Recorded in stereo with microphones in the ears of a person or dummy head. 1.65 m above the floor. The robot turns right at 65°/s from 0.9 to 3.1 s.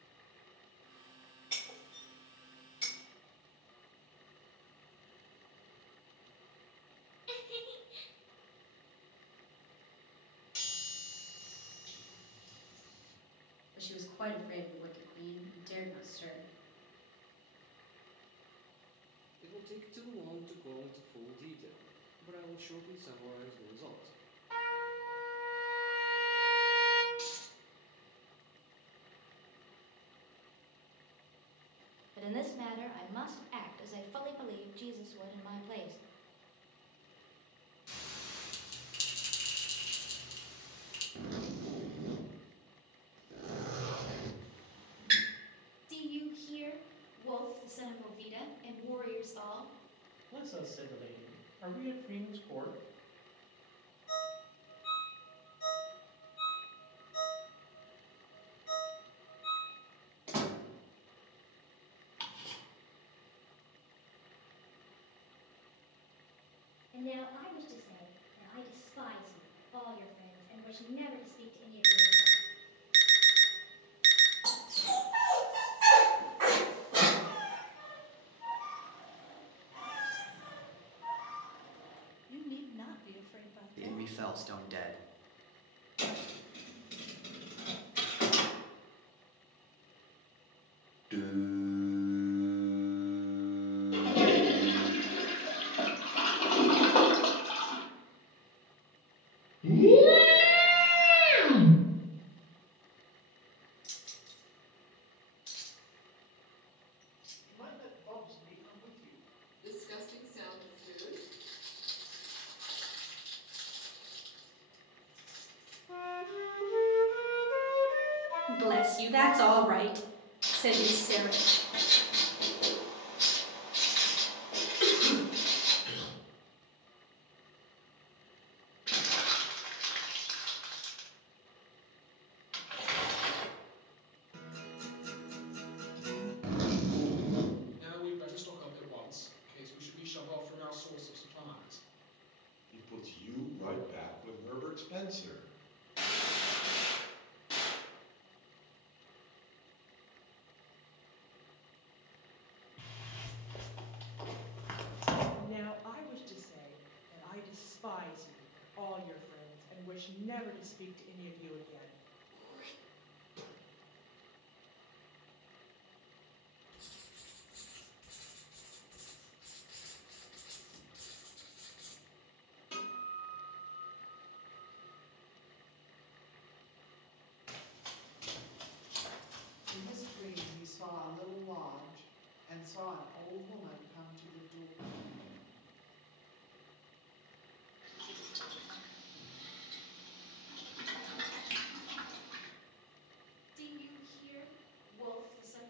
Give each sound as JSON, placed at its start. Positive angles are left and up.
{"t": 1.5, "sound": "breaking glass", "side_deg": -10, "distance_m": 1.1}
{"t": 7.3, "sound": "a giggle", "side_deg": 25, "distance_m": 1.5}
{"t": 10.6, "sound": "a chime", "side_deg": 70, "distance_m": 1.8}
{"t": 13.8, "sound": "a woman speaking", "side_deg": 50, "distance_m": 1.0}
{"t": 19.4, "sound": "a man speaking", "side_deg": -10, "distance_m": 0.5}
{"t": 24.5, "sound": "a trumpet", "side_deg": 0, "distance_m": 1.0}
{"t": 27.1, "sound": "a dropped coin", "side_deg": 20, "distance_m": 1.3}
{"t": 32.2, "sound": "a woman speaking", "side_deg": -35, "distance_m": 0.6}
{"t": 37.9, "sound": "a bell", "side_deg": 80, "distance_m": 1.3}
{"t": 41.1, "sound": "a zipper", "side_deg": -45, "distance_m": 0.7}
{"t": 44.4, "sound": "a squeak", "side_deg": -20, "distance_m": 1.0}
{"t": 45.9, "sound": "a woman speaking", "side_deg": 40, "distance_m": 0.9}
{"t": 50.3, "sound": "a man speaking", "side_deg": -5, "distance_m": 0.8}
{"t": 54.1, "sound": "a ringtone", "side_deg": 65, "distance_m": 1.8}
{"t": 60.3, "sound": "a door slam", "side_deg": -15, "distance_m": 1.1}
{"t": 62.2, "sound": "ticking", "side_deg": 15, "distance_m": 1.0}
{"t": 66.9, "sound": "a woman speaking", "side_deg": 50, "distance_m": 0.7}
{"t": 71.8, "sound": "an alarm", "side_deg": -30, "distance_m": 0.5}
{"t": 74.4, "sound": "a dog barking", "side_deg": -20, "distance_m": 1.4}
{"t": 77.2, "sound": "a squeak", "side_deg": 55, "distance_m": 1.1}
{"t": 82.3, "sound": "a woman speaking", "side_deg": 20, "distance_m": 0.6}
{"t": 83.8, "sound": "a man speaking", "side_deg": -50, "distance_m": 0.5}
{"t": 86.0, "sound": "a thud", "side_deg": 35, "distance_m": 1.9}
{"t": 91.1, "sound": "singing", "side_deg": 15, "distance_m": 0.9}
{"t": 93.9, "sound": "a toilet flushing", "side_deg": 30, "distance_m": 0.7}
{"t": 99.6, "sound": "a scream", "side_deg": 75, "distance_m": 1.8}
{"t": 103.8, "sound": "keys jangling", "side_deg": 30, "distance_m": 1.5}
{"t": 107.5, "sound": "a woman speaking", "side_deg": 25, "distance_m": 1.1}
{"t": 109.6, "sound": "crumpling", "side_deg": 25, "distance_m": 1.3}
{"t": 115.9, "sound": "a flute", "side_deg": 15, "distance_m": 0.6}
{"t": 118.5, "sound": "a woman speaking", "side_deg": -40, "distance_m": 0.7}
{"t": 120.4, "sound": "writing", "side_deg": 35, "distance_m": 1.7}
{"t": 124.8, "sound": "a cough", "side_deg": 65, "distance_m": 1.3}
{"t": 128.9, "sound": "crumpling", "side_deg": 0, "distance_m": 0.7}
{"t": 132.5, "sound": "crumpling", "side_deg": 5, "distance_m": 1.3}
{"t": 134.3, "sound": "a guitar", "side_deg": -25, "distance_m": 1.4}
{"t": 136.4, "sound": "a zipper", "side_deg": -40, "distance_m": 0.9}
{"t": 137.8, "sound": "a man speaking", "side_deg": 70, "distance_m": 1.6}
{"t": 142.7, "sound": "a man speaking", "side_deg": 50, "distance_m": 1.0}
{"t": 146.0, "sound": "a gunshot", "side_deg": 30, "distance_m": 0.9}
{"t": 152.8, "sound": "a zipper", "side_deg": 10, "distance_m": 0.6}
{"t": 155.3, "sound": "a woman speaking", "side_deg": 15, "distance_m": 0.6}
{"t": 162.3, "sound": "throat clearing", "side_deg": -15, "distance_m": 1.3}
{"t": 166.7, "sound": "writing", "side_deg": 55, "distance_m": 1.7}
{"t": 172.7, "sound": "a guitar", "side_deg": 20, "distance_m": 1.1}
{"t": 177.5, "sound": "running footsteps", "side_deg": 5, "distance_m": 1.9}
{"t": 179.7, "sound": "a woman speaking", "side_deg": 65, "distance_m": 1.3}
{"t": 184.8, "sound": "an explosion", "side_deg": 15, "distance_m": 0.7}
{"t": 187.8, "sound": "boiling", "side_deg": -15, "distance_m": 0.9}
{"t": 191.5, "sound": "a finger snap", "side_deg": -30, "distance_m": 0.7}
{"t": 193.6, "sound": "a woman speaking", "side_deg": 60, "distance_m": 1.7}